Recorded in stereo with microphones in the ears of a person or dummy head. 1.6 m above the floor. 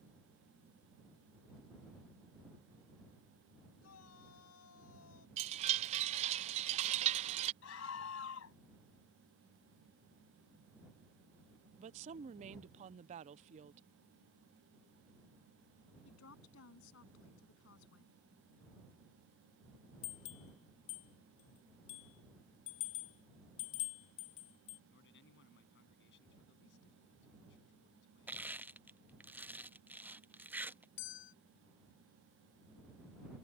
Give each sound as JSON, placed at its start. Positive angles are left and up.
{"t": 3.8, "sound": "a shout", "side_deg": 85}
{"t": 5.4, "sound": "a chime", "side_deg": -35}
{"t": 7.6, "sound": "a scream", "side_deg": 70}
{"t": 11.8, "sound": "a woman speaking", "side_deg": -35}
{"t": 16.1, "sound": "a woman speaking", "side_deg": 75}
{"t": 20.0, "sound": "a bell", "side_deg": 70}
{"t": 24.9, "sound": "a man speaking", "side_deg": 70}
{"t": 28.3, "sound": "crushing", "side_deg": -10}
{"t": 31.0, "sound": "a bell", "side_deg": 70}